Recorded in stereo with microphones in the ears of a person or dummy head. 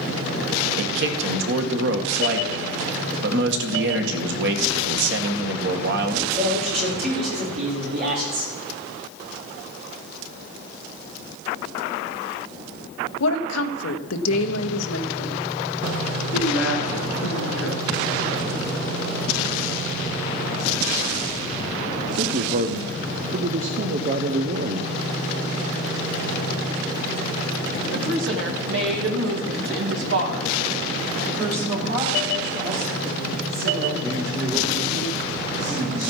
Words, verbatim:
It kicked him toward the rope slightly, but most of the energy was wasted in sending him into a wild... So she shook two dishes of peas into the ashes. What a comfort the daylight is making. This is like, it would have still got every The prisoner made a movement in his bar. Personal property, civil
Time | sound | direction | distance
0.8 | a man speaking | 70° right (ahead or behind) | 1.9 m
6.3 | a man speaking | 50° right (ahead or behind) | 6.5 m
13.2 | a woman speaking | 70° left (ahead or behind) | 1.1 m
16.3 | a woman speaking | 75° left (ahead or behind) | 4.5 m
22.1 | a man speaking | 45° right (ahead or behind) | 0.7 m
27.9 | a woman speaking | 70° right (ahead or behind) | 2 m
31.2 | a woman speaking | 50° right (ahead or behind) | 6 m
34.0 | a man speaking | 15° right (ahead or behind) | 2.5 m